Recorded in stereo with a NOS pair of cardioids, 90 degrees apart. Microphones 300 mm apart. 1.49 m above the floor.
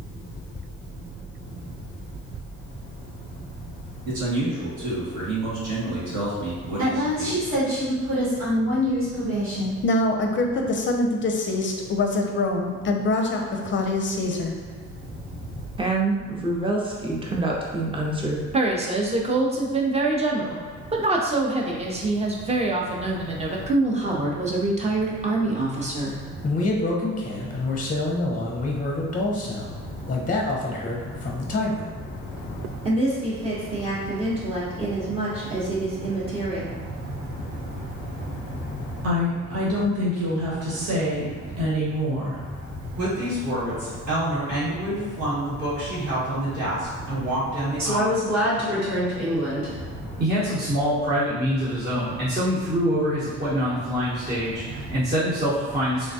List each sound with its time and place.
4.1 s a man speaking: 65° right, 1.9 m
6.8 s a woman speaking: 65° right, 1.5 m
9.8 s a woman speaking: 40° left, 0.5 m
15.8 s a woman speaking: 15° right, 0.7 m
18.5 s a woman speaking: 20° right, 0.6 m
23.7 s a woman speaking: 25° right, 0.7 m
26.4 s a man speaking: 30° left, 0.6 m
32.9 s a woman speaking: 20° right, 0.8 m
39.0 s a woman speaking: 55° right, 1.4 m
43.0 s a woman speaking: 65° right, 1.8 m
47.8 s a woman speaking: 65° right, 1.8 m
50.2 s a man speaking: 35° right, 1.0 m